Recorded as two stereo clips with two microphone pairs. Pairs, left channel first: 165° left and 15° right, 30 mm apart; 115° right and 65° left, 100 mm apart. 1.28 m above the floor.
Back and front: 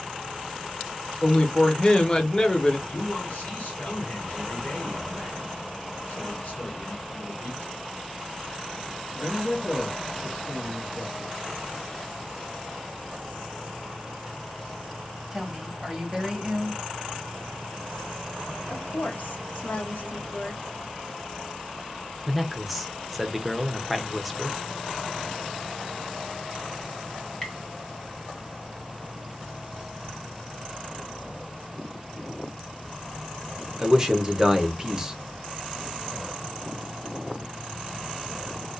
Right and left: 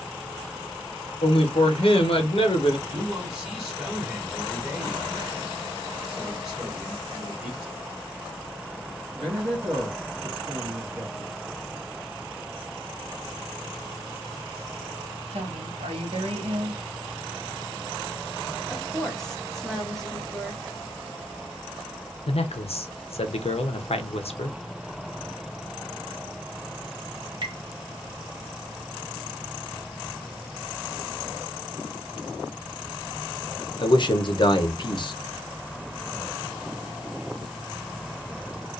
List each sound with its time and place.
1.2 s a man speaking: 135° right, 0.8 m
2.9 s a man speaking: 150° left, 1.4 m
9.2 s a man speaking: 65° left, 1.5 m
15.3 s a woman speaking: 60° left, 1.4 m
18.7 s a woman speaking: 165° left, 0.9 m
22.3 s a man speaking: 105° right, 0.6 m
27.4 s tapping: 85° left, 0.8 m
33.8 s a man speaking: 85° right, 0.6 m